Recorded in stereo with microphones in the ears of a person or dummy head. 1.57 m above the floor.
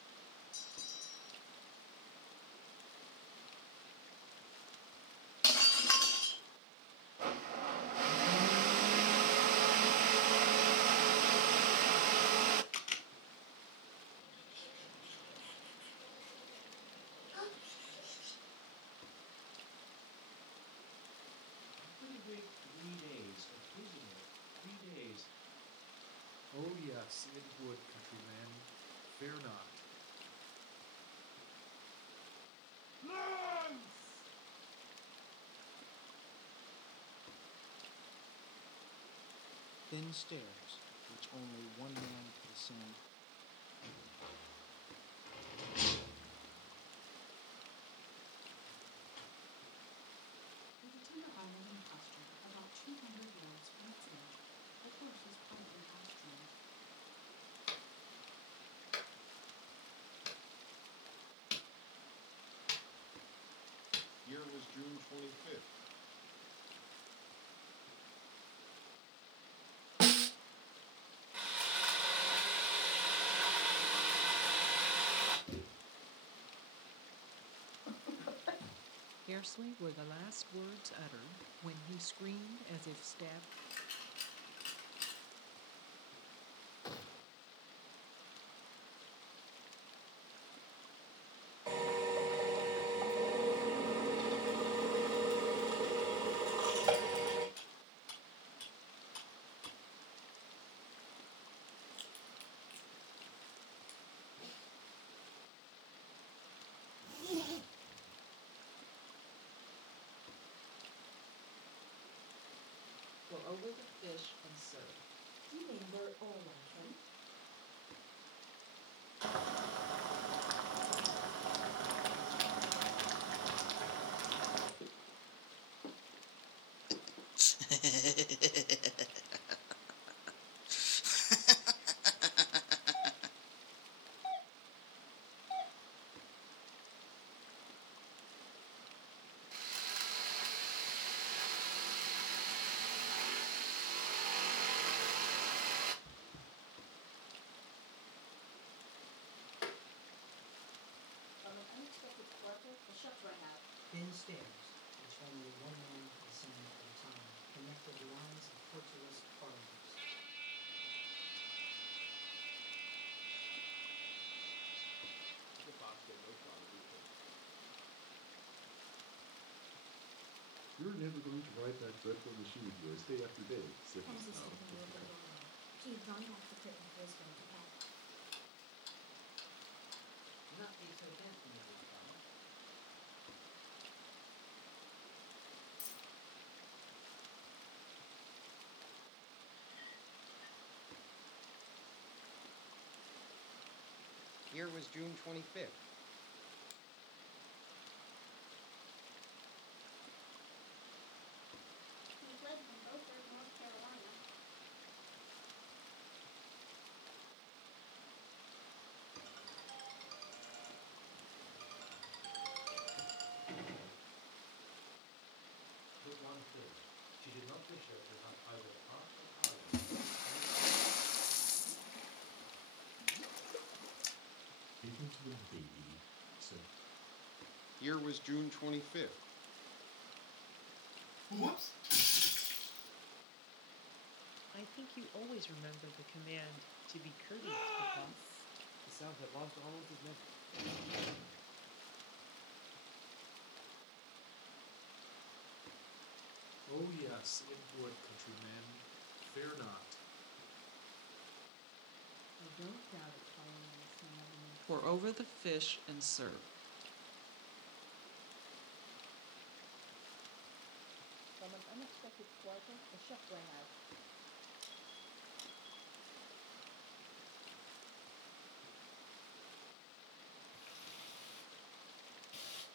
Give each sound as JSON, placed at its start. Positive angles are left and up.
{"t": 0.5, "sound": "a bell", "side_deg": 40, "distance_m": 0.6}
{"t": 5.4, "sound": "breaking glass", "side_deg": 15, "distance_m": 1.2}
{"t": 7.2, "sound": "a blender", "side_deg": -50, "distance_m": 0.6}
{"t": 12.7, "sound": "a camera shutter", "side_deg": 40, "distance_m": 0.5}
{"t": 14.2, "sound": "a bird", "side_deg": 40, "distance_m": 1.7}
{"t": 17.3, "sound": "a gasp", "side_deg": 70, "distance_m": 4.0}
{"t": 21.8, "sound": "a man speaking", "side_deg": 50, "distance_m": 2.0}
{"t": 26.5, "sound": "a man speaking", "side_deg": -45, "distance_m": 1.1}
{"t": 33.0, "sound": "a shout", "side_deg": 30, "distance_m": 1.0}
{"t": 39.9, "sound": "a man speaking", "side_deg": 25, "distance_m": 0.5}
{"t": 42.0, "sound": "a gunshot", "side_deg": 50, "distance_m": 0.9}
{"t": 43.8, "sound": "a rattle", "side_deg": 40, "distance_m": 2.5}
{"t": 50.8, "sound": "a woman speaking", "side_deg": 85, "distance_m": 2.5}
{"t": 57.7, "sound": "a clap", "side_deg": 60, "distance_m": 2.0}
{"t": 64.2, "sound": "a man speaking", "side_deg": 35, "distance_m": 2.0}
{"t": 70.0, "sound": "a snare drum", "side_deg": -55, "distance_m": 0.6}
{"t": 71.3, "sound": "sawing", "side_deg": -5, "distance_m": 1.8}
{"t": 75.5, "sound": "a thud", "side_deg": 15, "distance_m": 3.0}
{"t": 77.9, "sound": "laughter", "side_deg": 65, "distance_m": 0.9}
{"t": 79.3, "sound": "a woman speaking", "side_deg": -80, "distance_m": 0.5}
{"t": 83.5, "sound": "a dropped coin", "side_deg": 40, "distance_m": 1.9}
{"t": 86.8, "sound": "a gunshot", "side_deg": 20, "distance_m": 0.8}
{"t": 91.7, "sound": "a drill", "side_deg": -20, "distance_m": 1.8}
{"t": 97.6, "sound": "cutlery clinking", "side_deg": 55, "distance_m": 3.0}
{"t": 101.9, "sound": "a crack", "side_deg": 15, "distance_m": 0.6}
{"t": 104.4, "sound": "a snare drum", "side_deg": 10, "distance_m": 5.5}
{"t": 107.0, "sound": "a zipper", "side_deg": -20, "distance_m": 1.2}
{"t": 113.3, "sound": "a woman speaking", "side_deg": -20, "distance_m": 4.5}
{"t": 115.5, "sound": "a woman speaking", "side_deg": -65, "distance_m": 2.0}
{"t": 119.2, "sound": "boiling", "side_deg": -65, "distance_m": 1.3}
{"t": 124.8, "sound": "footsteps", "side_deg": 40, "distance_m": 4.5}
{"t": 126.9, "sound": "laughter", "side_deg": 70, "distance_m": 0.5}
{"t": 132.9, "sound": "a doorbell", "side_deg": 30, "distance_m": 0.7}
{"t": 139.5, "sound": "sawing", "side_deg": -35, "distance_m": 0.7}
{"t": 146.1, "sound": "chewing", "side_deg": 60, "distance_m": 3.5}
{"t": 149.6, "sound": "tapping", "side_deg": 70, "distance_m": 1.5}
{"t": 151.4, "sound": "a woman speaking", "side_deg": 75, "distance_m": 3.5}
{"t": 153.9, "sound": "a man speaking", "side_deg": -20, "distance_m": 5.0}
{"t": 160.0, "sound": "a trumpet", "side_deg": -10, "distance_m": 4.5}
{"t": 165.6, "sound": "a man speaking", "side_deg": 35, "distance_m": 1.0}
{"t": 170.8, "sound": "a man speaking", "side_deg": -85, "distance_m": 1.2}
{"t": 174.1, "sound": "a woman speaking", "side_deg": -35, "distance_m": 1.7}
{"t": 177.8, "sound": "ticking", "side_deg": 80, "distance_m": 1.5}
{"t": 180.5, "sound": "a man speaking", "side_deg": 90, "distance_m": 2.5}
{"t": 185.8, "sound": "a dropped coin", "side_deg": 50, "distance_m": 1.7}
{"t": 189.6, "sound": "a clink", "side_deg": 30, "distance_m": 6.0}
{"t": 194.5, "sound": "a man speaking", "side_deg": 0, "distance_m": 0.9}
{"t": 196.7, "sound": "a finger snap", "side_deg": 75, "distance_m": 1.0}
{"t": 202.2, "sound": "a woman speaking", "side_deg": 55, "distance_m": 4.5}
{"t": 209.2, "sound": "a ringtone", "side_deg": -55, "distance_m": 1.3}
{"t": 213.5, "sound": "a gunshot", "side_deg": -5, "distance_m": 4.5}
{"t": 216.0, "sound": "a man speaking", "side_deg": 55, "distance_m": 4.5}
{"t": 219.4, "sound": "a splash", "side_deg": 50, "distance_m": 0.6}
{"t": 224.8, "sound": "a man speaking", "side_deg": -85, "distance_m": 2.0}
{"t": 227.8, "sound": "a man speaking", "side_deg": 60, "distance_m": 0.8}
{"t": 231.3, "sound": "breaking glass", "side_deg": 75, "distance_m": 4.0}
{"t": 234.5, "sound": "a woman speaking", "side_deg": 40, "distance_m": 0.8}
{"t": 237.4, "sound": "a shout", "side_deg": 30, "distance_m": 1.4}
{"t": 238.9, "sound": "a man speaking", "side_deg": 30, "distance_m": 1.2}
{"t": 240.5, "sound": "a rattle", "side_deg": 30, "distance_m": 5.0}
{"t": 246.7, "sound": "a man speaking", "side_deg": 75, "distance_m": 1.5}
{"t": 252.4, "sound": "a woman speaking", "side_deg": 25, "distance_m": 1.3}
{"t": 254.7, "sound": "a woman speaking", "side_deg": -70, "distance_m": 0.7}
{"t": 261.4, "sound": "a woman speaking", "side_deg": -30, "distance_m": 0.7}
{"t": 264.6, "sound": "a squeak", "side_deg": -40, "distance_m": 2.5}
{"t": 270.5, "sound": "a running tap", "side_deg": 40, "distance_m": 3.0}